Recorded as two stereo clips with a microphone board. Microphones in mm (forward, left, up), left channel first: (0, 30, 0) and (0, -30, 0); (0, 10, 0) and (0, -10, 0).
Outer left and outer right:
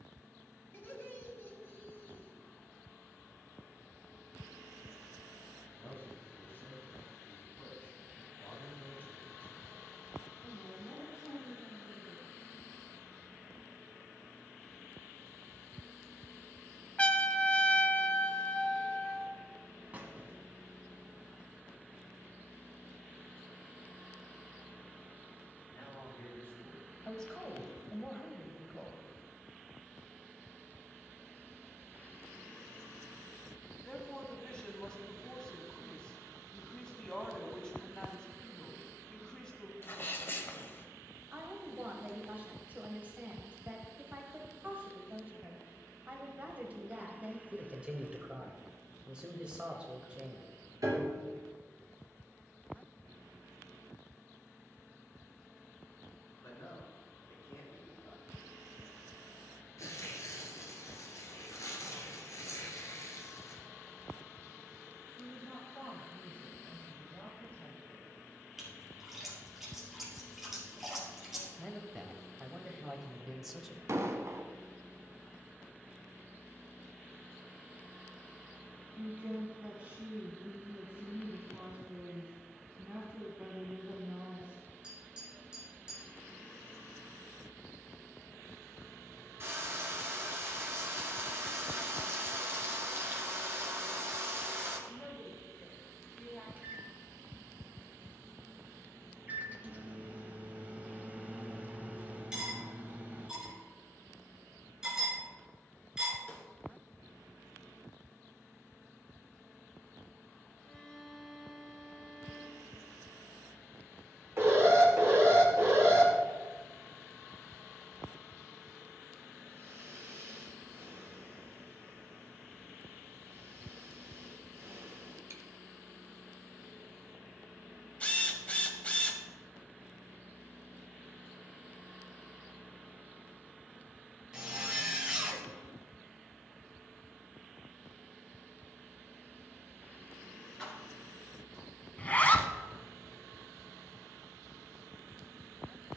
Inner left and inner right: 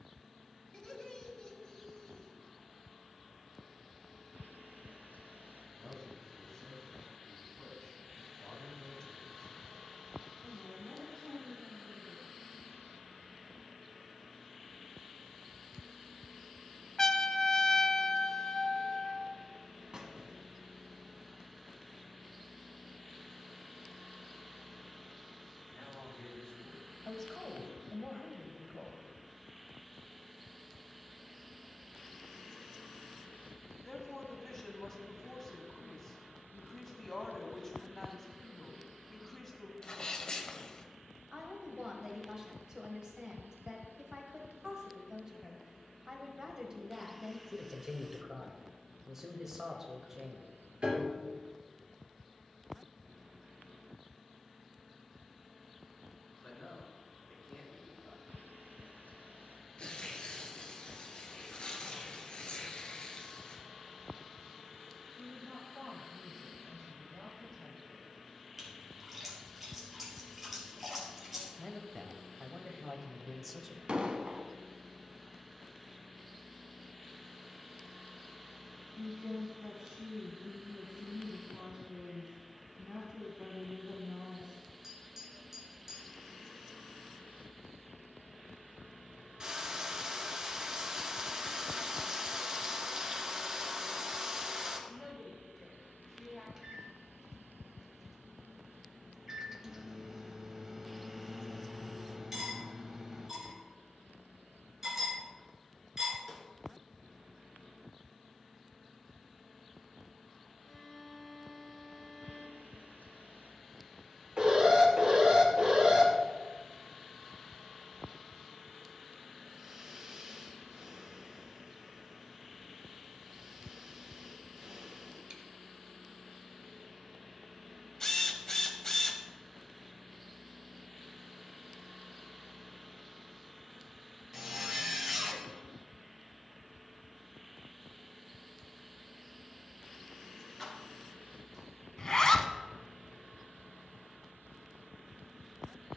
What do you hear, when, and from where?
0.7 s laughter: 35° left (ahead or behind), 1.6 m
5.8 s a man speaking: 35° left (ahead or behind), 1.7 m
10.4 s a woman speaking: 55° left (ahead or behind), 4.5 m
17.0 s a trumpet: 25° left (ahead or behind), 0.8 m
19.9 s a squeak: 30° right (ahead or behind), 1.0 m
25.7 s a man speaking: 35° left (ahead or behind), 4 m
27.0 s a woman speaking: 10° left (ahead or behind), 1.4 m
33.9 s a woman speaking: 15° left (ahead or behind), 2 m
39.8 s a sneeze: 40° left (ahead or behind), 1.2 m
41.3 s a woman speaking: 30° right (ahead or behind), 1.5 m
47.5 s a man speaking: 20° right (ahead or behind), 1.0 m
50.8 s a piano: 80° right, 2.5 m
56.4 s a man speaking: 60° left (ahead or behind), 3.5 m
59.8 s tearing paper: 60° left (ahead or behind), 1.5 m
65.1 s a woman speaking: 25° left (ahead or behind), 1.4 m
68.6 s a splash: 5° right (ahead or behind), 2.5 m
71.6 s a man speaking: 5° right (ahead or behind), 1.2 m
73.9 s an explosion: 60° right (ahead or behind), 0.9 m
79.0 s a woman speaking: 25° right (ahead or behind), 2.5 m
84.8 s tapping: 15° right (ahead or behind), 4 m
89.4 s frying: 45° right (ahead or behind), 1.5 m
94.9 s a woman speaking: 20° left (ahead or behind), 1.7 m
96.6 s a microwave: 30° right (ahead or behind), 0.9 m
102.3 s cutlery clinking: 10° right (ahead or behind), 2.5 m
106.3 s a snare drum: 20° left (ahead or behind), 2 m
110.7 s a violin: 15° left (ahead or behind), 1.2 m
114.4 s an alarm: 50° right (ahead or behind), 2.5 m
119.5 s breathing: 45° right (ahead or behind), 1.8 m
125.3 s chewing: 50° right (ahead or behind), 0.9 m
128.0 s a drill: 20° left (ahead or behind), 0.9 m
134.3 s a zipper: 15° right (ahead or behind), 1.2 m
140.6 s keys jangling: 15° left (ahead or behind), 3 m
142.0 s a zipper: 25° left (ahead or behind), 0.6 m